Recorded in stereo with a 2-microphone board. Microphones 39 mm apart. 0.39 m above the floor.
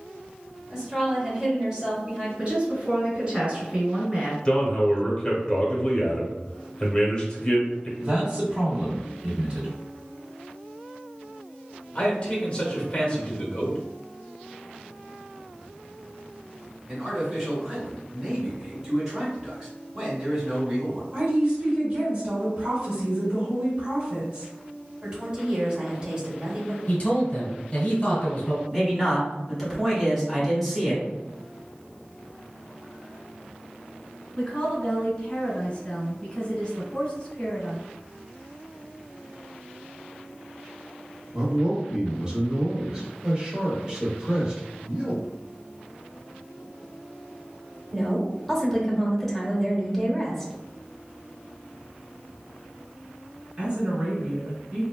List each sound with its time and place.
0.7 s a woman speaking: 20° right (ahead or behind), 1.7 m
2.4 s a woman speaking: 30° right (ahead or behind), 1.9 m
4.5 s a man speaking: 25° left (ahead or behind), 0.9 m
8.0 s a man speaking: 30° right (ahead or behind), 1.0 m
11.9 s a man speaking: 30° left (ahead or behind), 0.9 m
16.9 s a man speaking: 20° right (ahead or behind), 1.9 m
21.1 s a woman speaking: 25° right (ahead or behind), 1.7 m
25.0 s a woman speaking: 20° right (ahead or behind), 1.8 m
26.9 s a man speaking: 40° left (ahead or behind), 1.1 m
28.7 s a man speaking: centre (ahead or behind), 1.2 m
34.4 s a woman speaking: 30° left (ahead or behind), 1.4 m
41.3 s a man speaking: 20° right (ahead or behind), 1.0 m
47.9 s a woman speaking: 5° left (ahead or behind), 0.8 m
53.6 s a woman speaking: 30° right (ahead or behind), 1.7 m